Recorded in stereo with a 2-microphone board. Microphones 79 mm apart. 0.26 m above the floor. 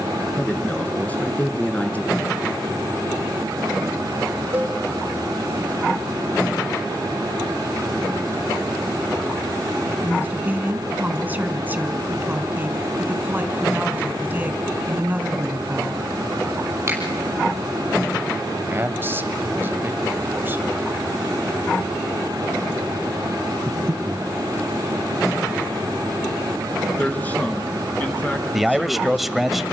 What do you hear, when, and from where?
0.4 s a man speaking: 20° left (ahead or behind), 3 m
4.5 s a cowbell: 25° right (ahead or behind), 8 m
10.0 s a woman speaking: 20° right (ahead or behind), 2.5 m
16.9 s a finger snap: 35° right (ahead or behind), 6 m
18.6 s a man speaking: 30° right (ahead or behind), 1.3 m
23.7 s breathing: 20° right (ahead or behind), 2.5 m
27.0 s a man speaking: 20° left (ahead or behind), 3.5 m
28.5 s a man speaking: centre (ahead or behind), 0.9 m